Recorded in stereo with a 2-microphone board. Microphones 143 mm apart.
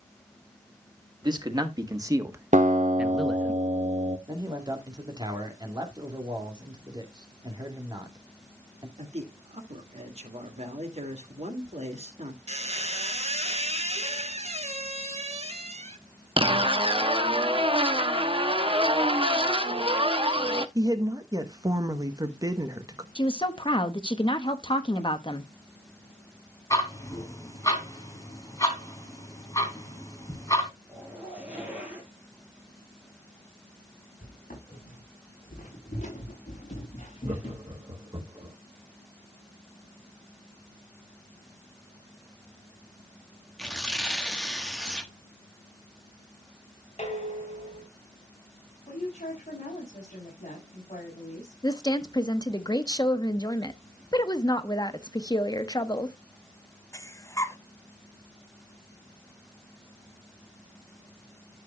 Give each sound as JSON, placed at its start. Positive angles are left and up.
{"t": 1.2, "sound": "a man speaking", "side_deg": -30, "distance_m": 1.6}
{"t": 2.5, "sound": "a guitar", "side_deg": -60, "distance_m": 0.8}
{"t": 4.3, "sound": "a man speaking", "side_deg": -30, "distance_m": 2.0}
{"t": 9.0, "sound": "a man speaking", "side_deg": -50, "distance_m": 1.9}
{"t": 12.5, "sound": "a squeak", "side_deg": -50, "distance_m": 0.9}
{"t": 16.4, "sound": "a zipper", "side_deg": -40, "distance_m": 0.8}
{"t": 20.8, "sound": "a woman speaking", "side_deg": -25, "distance_m": 0.8}
{"t": 23.1, "sound": "a woman speaking", "side_deg": 35, "distance_m": 1.0}
{"t": 26.7, "sound": "ticking", "side_deg": 25, "distance_m": 2.5}
{"t": 30.9, "sound": "a zipper", "side_deg": -10, "distance_m": 4.5}
{"t": 34.2, "sound": "footsteps", "side_deg": 70, "distance_m": 5.5}
{"t": 37.2, "sound": "laughter", "side_deg": -35, "distance_m": 1.4}
{"t": 43.6, "sound": "tearing paper", "side_deg": 5, "distance_m": 1.2}
{"t": 47.0, "sound": "dishes clattering", "side_deg": 45, "distance_m": 4.0}
{"t": 48.9, "sound": "a woman speaking", "side_deg": 55, "distance_m": 5.5}
{"t": 51.6, "sound": "a woman speaking", "side_deg": 30, "distance_m": 0.8}
{"t": 56.9, "sound": "breathing", "side_deg": 20, "distance_m": 0.8}